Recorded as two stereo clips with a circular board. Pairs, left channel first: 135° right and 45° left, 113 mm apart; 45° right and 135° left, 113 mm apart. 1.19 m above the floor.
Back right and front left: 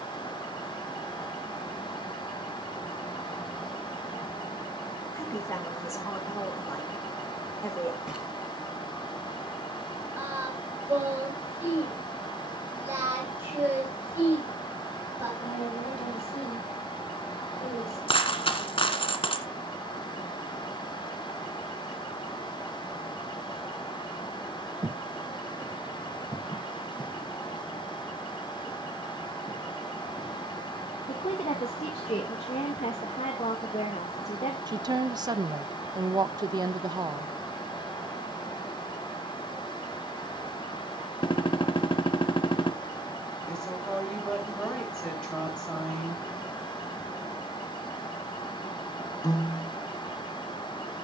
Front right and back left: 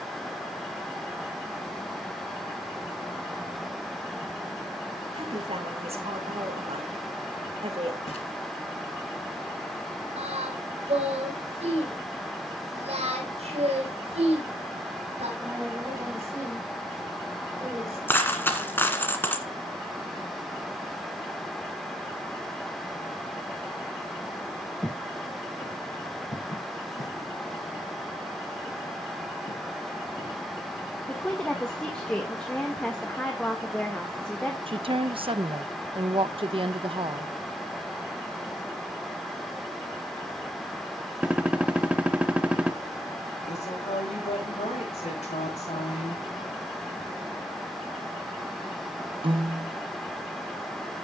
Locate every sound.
5.1 s a woman speaking: 160° left, 2.5 m
8.1 s a splash: 35° right, 2.5 m
10.2 s singing: 115° left, 6 m
15.4 s a woman speaking: 155° right, 4 m
18.1 s a dropped coin: 110° right, 1.8 m
24.8 s footsteps: 35° left, 1.3 m; by 31.7 s 70° right, 5.5 m
31.1 s a woman speaking: 125° right, 1.7 m
34.7 s a woman speaking: 100° left, 0.7 m
41.2 s a gunshot: 150° right, 0.9 m
43.5 s a woman speaking: 50° right, 6.5 m
49.2 s a piano: 170° left, 0.6 m